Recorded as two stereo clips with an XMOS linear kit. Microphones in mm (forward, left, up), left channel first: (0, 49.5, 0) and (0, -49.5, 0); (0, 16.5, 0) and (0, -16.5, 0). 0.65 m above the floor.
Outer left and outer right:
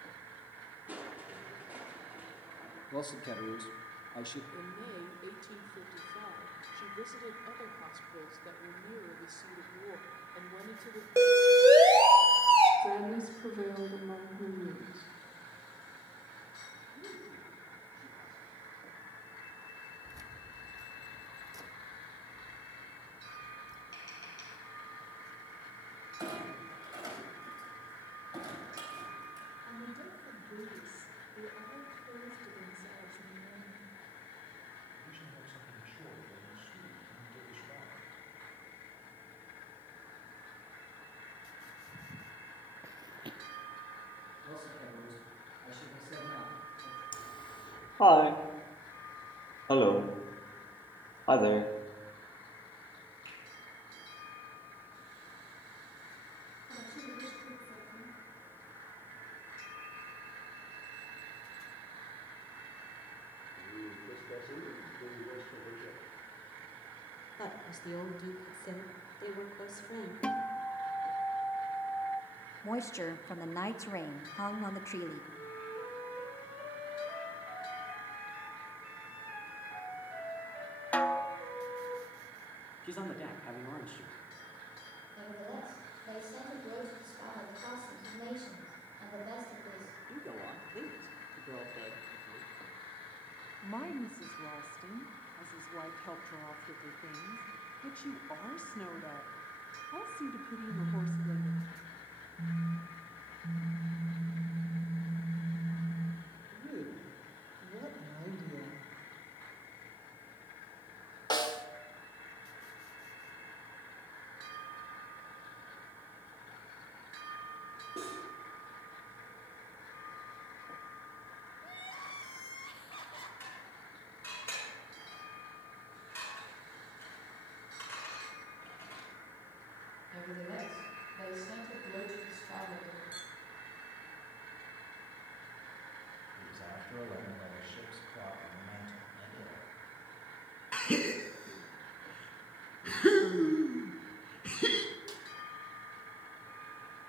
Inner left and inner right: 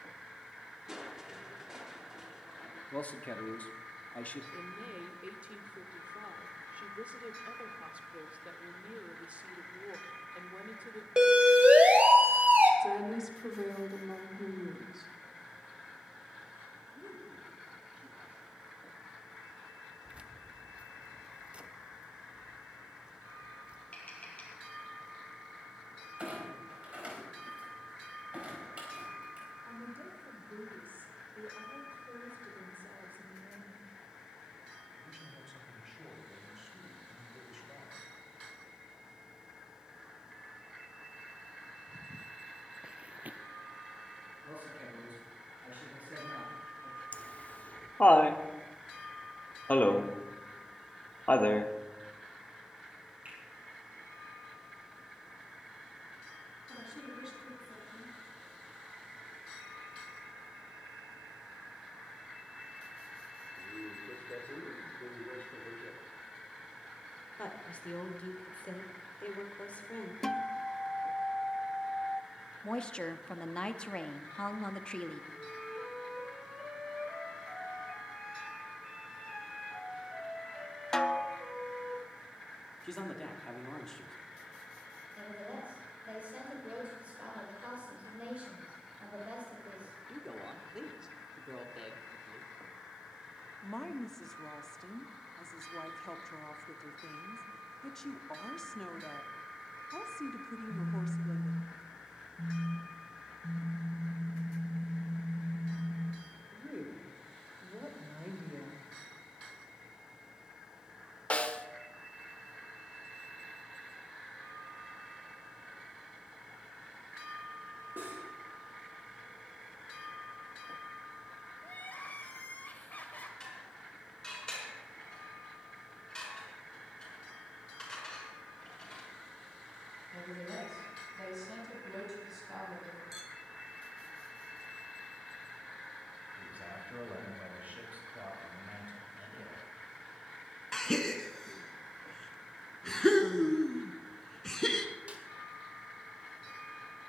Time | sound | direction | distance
0.9 | crushing | 15° right (ahead or behind) | 1.6 m
2.9 | a man speaking | 45° left (ahead or behind) | 1.0 m
4.5 | a woman speaking | 45° right (ahead or behind) | 1.3 m
11.2 | a siren | 25° right (ahead or behind) | 2 m
12.8 | a woman speaking | 15° right (ahead or behind) | 1.5 m
16.9 | a man speaking | 45° right (ahead or behind) | 6.5 m
20.1 | keys jangling | 35° right (ahead or behind) | 0.8 m
23.9 | tapping | 40° left (ahead or behind) | 4 m
26.2 | a clunk | 40° right (ahead or behind) | 4.5 m
29.6 | a woman speaking | 70° right (ahead or behind) | 2.5 m
35.0 | a man speaking | 15° right (ahead or behind) | 4 m
41.9 | footsteps | 40° left (ahead or behind) | 1.1 m
44.4 | a man speaking | 50° right (ahead or behind) | 8.5 m
47.1 | laughter | 50° left (ahead or behind) | 1.1 m
53.2 | a finger snap | 40° right (ahead or behind) | 6.5 m
56.7 | a woman speaking | 15° right (ahead or behind) | 5 m
63.6 | a man speaking | 60° left (ahead or behind) | 2 m
67.4 | a woman speaking | 45° left (ahead or behind) | 1.7 m
70.2 | a guitar | 10° left (ahead or behind) | 0.6 m
72.6 | a woman speaking | 30° left (ahead or behind) | 0.7 m
75.3 | a flute | 10° right (ahead or behind) | 6 m
80.9 | a snare drum | 15° left (ahead or behind) | 0.5 m
82.8 | a man speaking | 15° left (ahead or behind) | 1.6 m
85.2 | a woman speaking | 45° right (ahead or behind) | 2.5 m
90.1 | a man speaking | 20° right (ahead or behind) | 1.4 m
93.6 | a woman speaking | 10° left (ahead or behind) | 1.0 m
100.5 | a phone buzzing | 70° right (ahead or behind) | 3 m
106.5 | a woman speaking | 40° right (ahead or behind) | 2.5 m
111.3 | a snare drum | 40° left (ahead or behind) | 0.9 m
118.0 | cutlery clinking | 80° right | 4.5 m
121.6 | crying | 55° left (ahead or behind) | 1.7 m
123.4 | dishes clattering | 20° left (ahead or behind) | 6 m
130.1 | a woman speaking | 5° right (ahead or behind) | 5.5 m
133.1 | a clink | 10° right (ahead or behind) | 2 m
136.4 | a man speaking | 50° right (ahead or behind) | 3.5 m
140.7 | a gasp | 15° left (ahead or behind) | 1.4 m
145.1 | a snare drum | 45° right (ahead or behind) | 1.7 m